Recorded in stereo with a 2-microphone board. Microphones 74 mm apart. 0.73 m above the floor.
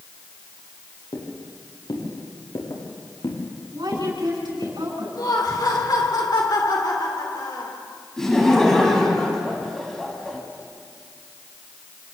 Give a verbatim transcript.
Why do you give to the ogre?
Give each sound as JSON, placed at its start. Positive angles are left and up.
{"t": 1.1, "sound": "footsteps", "side_deg": 80, "distance_m": 7.5}
{"t": 3.7, "sound": "a woman speaking", "side_deg": -80, "distance_m": 7.5}
{"t": 5.2, "sound": "laughter", "side_deg": 65, "distance_m": 2.5}
{"t": 8.2, "sound": "laughter", "side_deg": 10, "distance_m": 6.0}